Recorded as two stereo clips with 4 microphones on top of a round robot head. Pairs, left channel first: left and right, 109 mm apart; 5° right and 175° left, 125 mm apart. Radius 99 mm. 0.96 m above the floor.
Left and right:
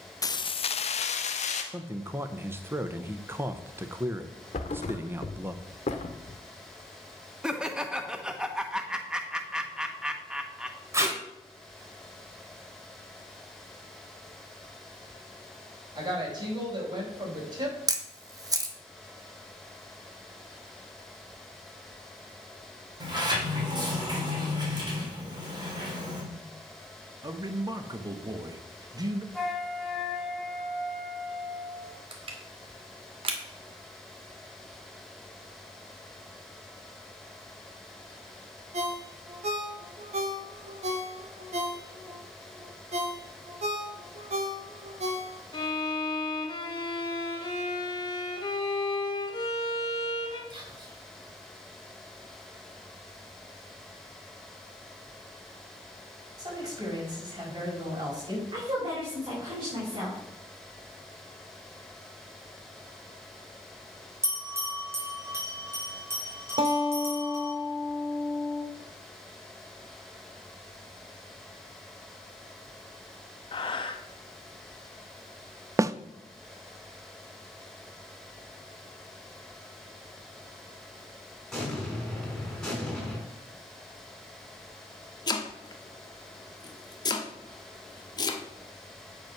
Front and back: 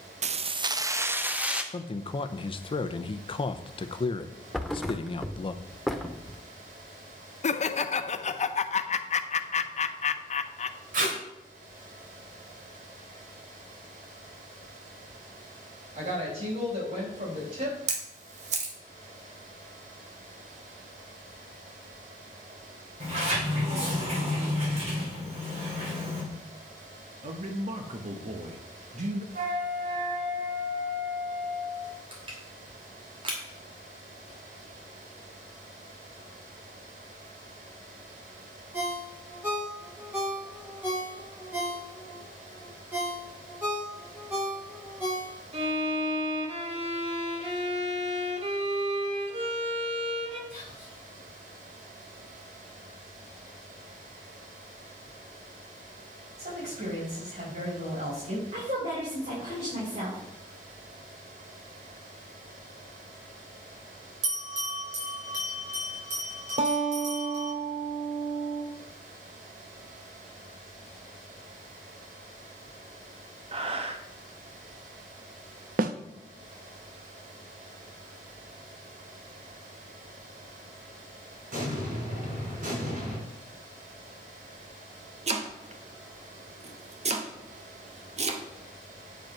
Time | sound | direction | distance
0.2 | keys jangling | 150° left | 0.5 m
1.7 | a man speaking | 30° right | 0.7 m
4.5 | a thud | 85° left | 0.8 m
7.4 | laughter | 5° right | 0.9 m
10.9 | tape being pulled | 155° right | 3 m
15.9 | a woman speaking | 140° right | 4.5 m
17.9 | a camera shutter | 145° right | 1.4 m
23.0 | a sliding door | 140° right | 3.5 m
27.2 | a man speaking | 145° right | 0.9 m
29.3 | a flute | straight behind | 2.5 m
32.1 | crushing | 125° right | 2 m
38.7 | a ringtone | 105° right | 2.5 m
45.5 | a violin | 140° left | 1.7 m
50.5 | whispering | 135° right | 5 m
56.4 | a man speaking | 145° right | 5.5 m
58.5 | a woman speaking | 140° right | 4 m
64.2 | a bell | 155° right | 4.5 m
66.6 | a guitar | 130° right | 2.5 m
73.5 | breathing | 135° left | 1.0 m
75.8 | a snare drum | 155° right | 0.5 m
81.5 | an explosion | 175° left | 4.5 m
85.3 | chopping | 140° left | 1.2 m